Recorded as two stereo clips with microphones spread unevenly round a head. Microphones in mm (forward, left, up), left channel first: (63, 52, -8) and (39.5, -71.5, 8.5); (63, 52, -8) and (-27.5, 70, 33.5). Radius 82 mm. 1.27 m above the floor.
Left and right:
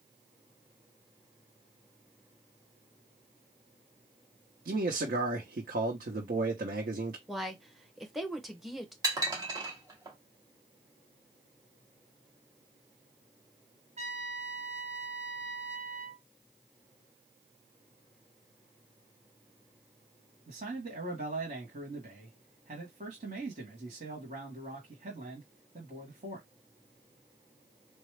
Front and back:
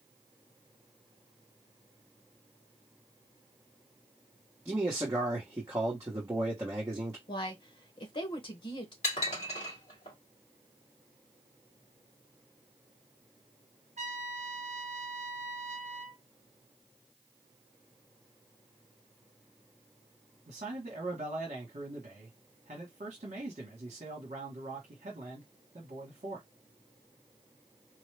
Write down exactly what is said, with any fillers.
Give me a cigar, he called to the boy at the magazine. Why, if they were to guillotine... The sign of the Arabella at anchor in the bay had at first amazed him as he sailed around the rocky headland that bore the fort.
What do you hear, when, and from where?
4.7 s a man speaking: 115° right, 0.9 m
7.3 s a woman speaking: 10° right, 1.3 m
9.0 s dishes clattering: 45° right, 2.0 m
14.0 s a trumpet: 155° right, 0.6 m
20.5 s a man speaking: 150° right, 1.0 m